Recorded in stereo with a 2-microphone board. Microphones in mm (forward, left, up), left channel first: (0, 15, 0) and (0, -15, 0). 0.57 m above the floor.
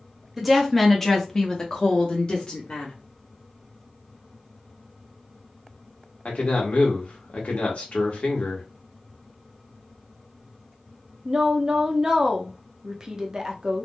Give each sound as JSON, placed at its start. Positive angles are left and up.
{"t": 0.4, "sound": "a woman speaking", "side_deg": -5, "distance_m": 1.0}
{"t": 6.2, "sound": "a man speaking", "side_deg": 50, "distance_m": 1.3}
{"t": 11.2, "sound": "a woman speaking", "side_deg": -20, "distance_m": 0.6}